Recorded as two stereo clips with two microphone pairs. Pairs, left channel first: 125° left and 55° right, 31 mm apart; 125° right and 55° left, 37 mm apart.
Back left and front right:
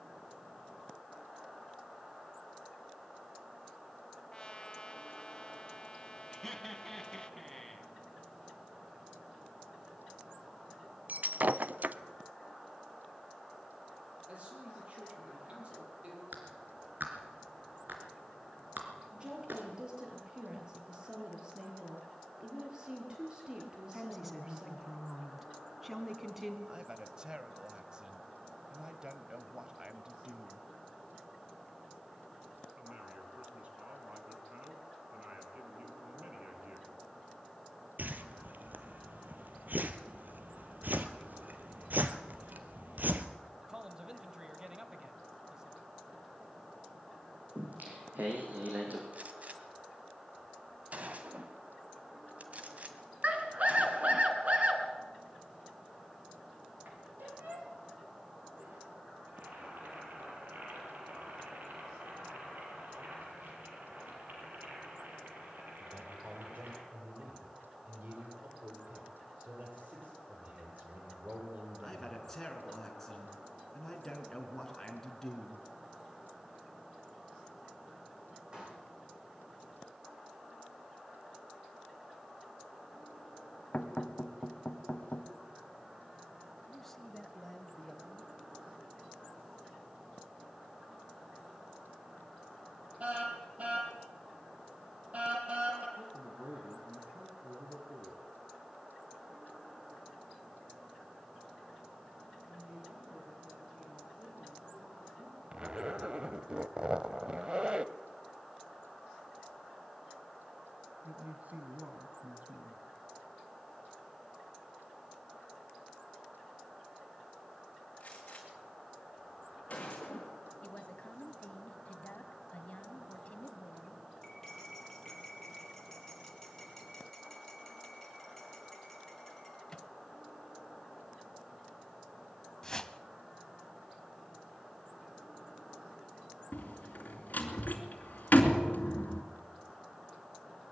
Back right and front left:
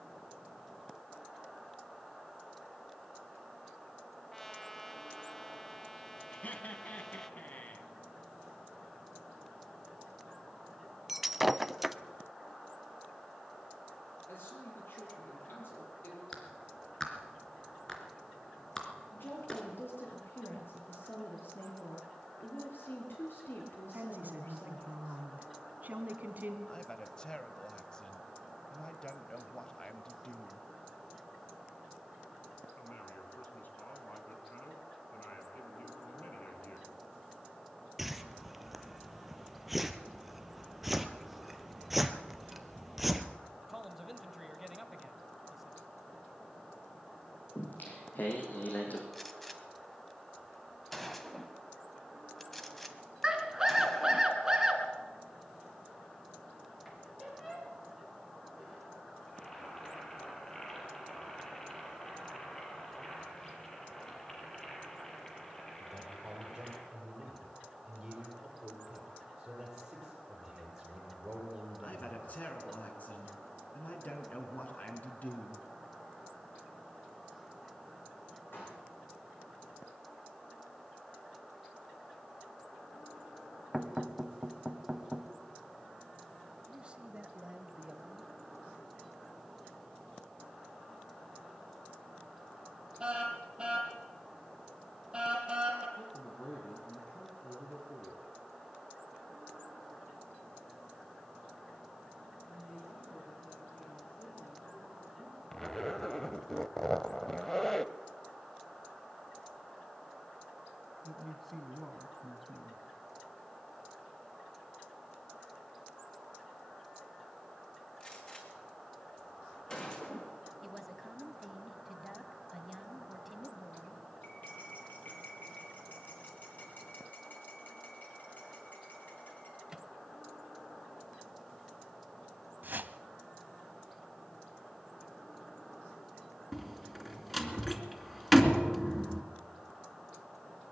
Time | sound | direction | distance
4.3 | a trumpet | 165° left | 0.9 m
6.3 | laughter | 155° right | 2.5 m
11.1 | breaking glass | 30° right | 0.5 m
14.3 | a man speaking | 105° right | 7.5 m
16.3 | a clap | 55° right | 3 m
19.1 | a woman speaking | 120° right | 6.5 m
23.9 | a woman speaking | 30° left | 2.5 m
26.7 | a man speaking | 90° right | 1.0 m
32.8 | a man speaking | 100° right | 3 m
38.0 | a whoosh | 30° right | 1.2 m
43.6 | a man speaking | 25° right | 1.2 m
47.5 | singing | 85° right | 4.5 m
49.1 | a gunshot | 40° right | 1.8 m
53.2 | a scream | 15° right | 3.5 m
56.9 | a squeak | 35° right | 5.5 m
59.3 | boiling | 45° right | 7 m
65.8 | a man speaking | 20° right | 7.5 m
71.8 | a man speaking | 160° right | 3.5 m
78.5 | a pop | 115° right | 9 m
83.7 | knocking | 135° left | 1.4 m
86.7 | a man speaking | 60° left | 1.2 m
93.0 | a car horn | 10° right | 4.5 m
96.0 | a man speaking | 70° right | 3.5 m
102.5 | a woman speaking | 110° right | 9 m
105.5 | a zipper | 60° right | 0.7 m
111.0 | a man speaking | 35° right | 1.8 m
118.0 | a gunshot | 170° left | 3.5 m
120.6 | a woman speaking | 145° left | 1.7 m
124.2 | cutlery clinking | 160° right | 4.5 m
129.7 | a microwave | 115° left | 0.7 m
132.6 | a whoosh | 65° left | 0.6 m
136.5 | a door slam | 150° left | 2.5 m